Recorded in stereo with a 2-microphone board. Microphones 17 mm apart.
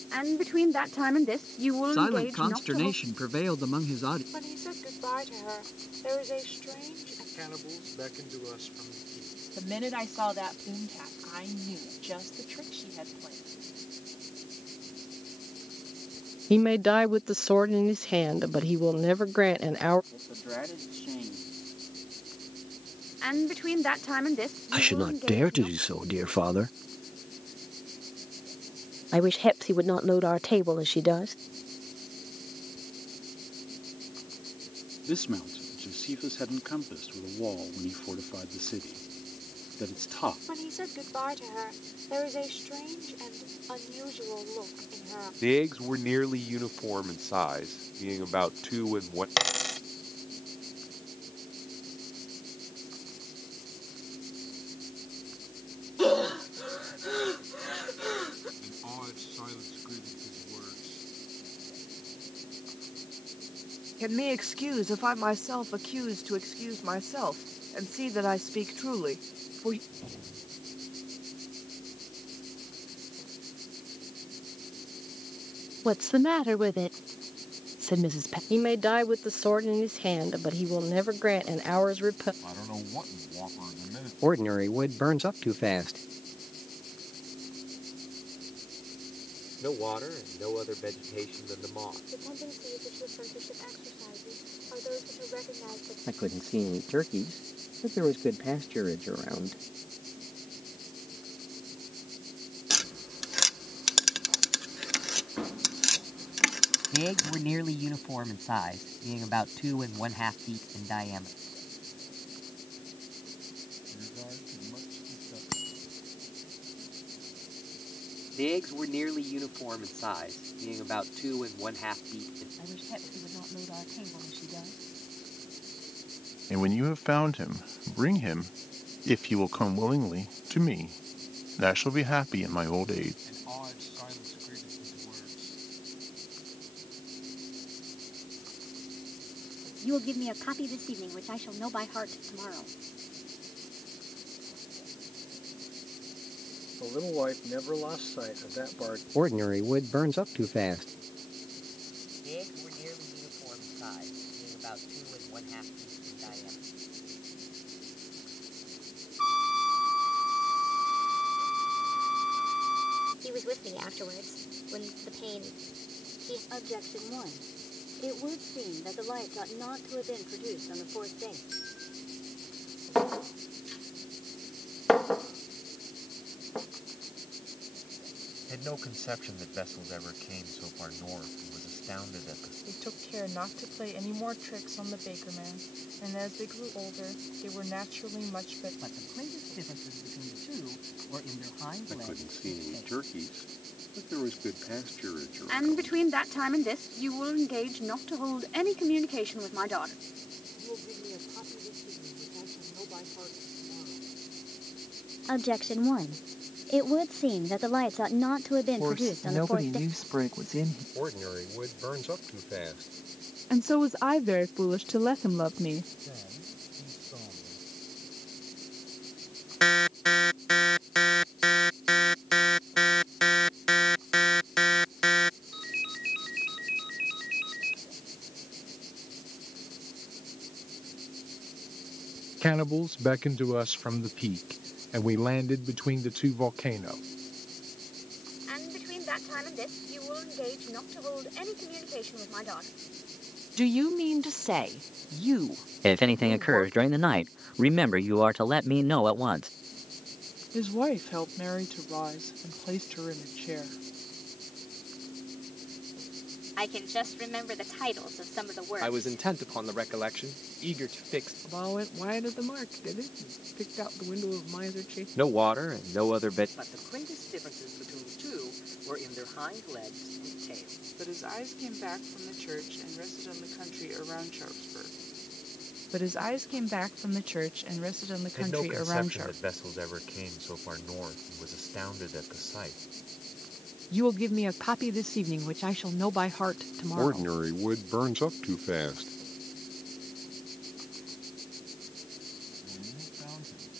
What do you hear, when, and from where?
0.1 s a woman speaking: 35° right (ahead or behind); by 2.9 s 85° left
1.9 s a man speaking: 30° left (ahead or behind)
4.3 s a woman speaking: 60° left (ahead or behind)
7.3 s a man speaking: 10° left (ahead or behind)
9.6 s a woman speaking: 20° right (ahead or behind)
16.5 s a woman speaking: 40° right (ahead or behind)
20.1 s a man speaking: 65° left (ahead or behind)
23.2 s a woman speaking: 35° left (ahead or behind)
24.7 s a man speaking: 65° right (ahead or behind)
29.1 s a woman speaking: centre (ahead or behind)
35.1 s a man speaking: 85° left
40.5 s a woman speaking: 25° right (ahead or behind)
45.4 s a man speaking: 25° right (ahead or behind)
49.4 s a dropped coin: 10° left (ahead or behind)
56.0 s breathing: 15° left (ahead or behind)
58.6 s a man speaking: centre (ahead or behind)
64.0 s a woman speaking: 40° right (ahead or behind)
69.9 s a whoosh: 40° left (ahead or behind)
75.8 s a woman speaking: 55° right (ahead or behind)
78.5 s a woman speaking: 80° right
82.4 s a man speaking: 20° right (ahead or behind)
84.2 s a man speaking: 15° right (ahead or behind)
89.6 s a man speaking: 75° left (ahead or behind)
92.1 s a woman speaking: 20° left (ahead or behind)
96.1 s a man speaking: 15° left (ahead or behind)
102.7 s tapping: 10° right (ahead or behind)
106.9 s a man speaking: 30° left (ahead or behind)
113.9 s a man speaking: 60° left (ahead or behind)
115.5 s a bicycle bell: 5° left (ahead or behind)
118.4 s a man speaking: 45° left (ahead or behind)
122.6 s a woman speaking: 35° left (ahead or behind)
126.5 s a man speaking: 10° left (ahead or behind)
133.2 s a man speaking: 15° left (ahead or behind)
139.8 s a woman speaking: 80° left
146.8 s a man speaking: 80° left
149.2 s a man speaking: 35° right (ahead or behind)
152.2 s a man speaking: 5° left (ahead or behind)
159.2 s a trumpet: 10° right (ahead or behind)
163.2 s a woman speaking: centre (ahead or behind)
166.5 s a woman speaking: 80° left
171.5 s a bell: 15° right (ahead or behind)
172.9 s a clink: 25° left (ahead or behind)
178.5 s a man speaking: 55° left (ahead or behind)
182.7 s a woman speaking: 15° right (ahead or behind)
188.8 s a man speaking: 55° left (ahead or behind)
191.9 s a man speaking: 75° left (ahead or behind)
195.5 s a woman speaking: 25° left (ahead or behind)
200.6 s a woman speaking: 70° left (ahead or behind)
205.3 s a woman speaking: 25° left (ahead or behind)
208.8 s a woman speaking: 10° right (ahead or behind)
210.9 s a man speaking: 20° right (ahead or behind)
213.5 s a woman speaking: 30° right (ahead or behind)
216.1 s a man speaking: 5° right (ahead or behind)
219.6 s an alarm: 25° left (ahead or behind)
225.5 s a ringtone: 5° right (ahead or behind)
232.4 s a man speaking: 70° right (ahead or behind)
238.5 s a woman speaking: 50° left (ahead or behind)
243.6 s a woman speaking: 40° right (ahead or behind)
245.8 s a man speaking: 40° right (ahead or behind)
250.5 s a woman speaking: 75° left (ahead or behind)
256.6 s a woman speaking: 20° left (ahead or behind)
258.8 s a man speaking: 70° right (ahead or behind)
261.4 s a woman speaking: 80° left
265.2 s a man speaking: 55° right (ahead or behind)
266.6 s a man speaking: centre (ahead or behind)
271.0 s a woman speaking: 15° right (ahead or behind)
275.9 s a woman speaking: 85° right
278.4 s a man speaking: 25° right (ahead or behind)
283.9 s a woman speaking: 35° left (ahead or behind)
287.0 s a man speaking: 35° right (ahead or behind)
292.6 s a man speaking: 15° left (ahead or behind)